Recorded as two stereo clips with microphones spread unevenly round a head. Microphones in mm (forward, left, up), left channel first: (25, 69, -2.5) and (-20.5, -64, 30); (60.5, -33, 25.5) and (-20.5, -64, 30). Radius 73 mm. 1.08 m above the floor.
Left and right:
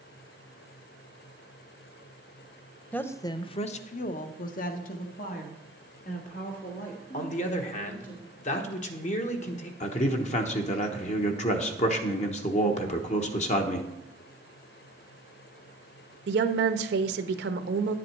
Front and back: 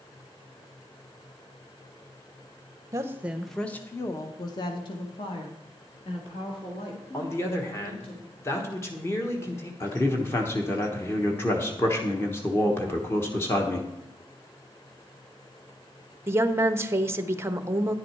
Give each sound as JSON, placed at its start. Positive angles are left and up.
{"t": 2.9, "sound": "a woman speaking", "azimuth_deg": 145, "distance_m": 0.7}
{"t": 7.1, "sound": "a man speaking", "azimuth_deg": 80, "distance_m": 1.4}
{"t": 9.8, "sound": "a man speaking", "azimuth_deg": 80, "distance_m": 1.0}
{"t": 16.3, "sound": "a woman speaking", "azimuth_deg": -100, "distance_m": 0.9}